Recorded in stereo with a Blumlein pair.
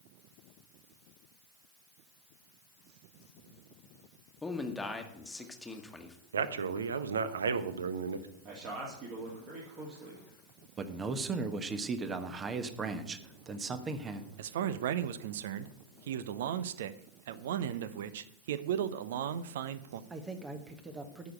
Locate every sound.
4.4 s a man speaking: 5° left, 1.5 m
6.3 s a man speaking: 70° right, 0.8 m
8.4 s a man speaking: 35° right, 2.5 m
10.8 s a man speaking: 20° right, 1.0 m
14.4 s a man speaking: 55° right, 0.6 m
20.1 s a man speaking: 15° right, 0.8 m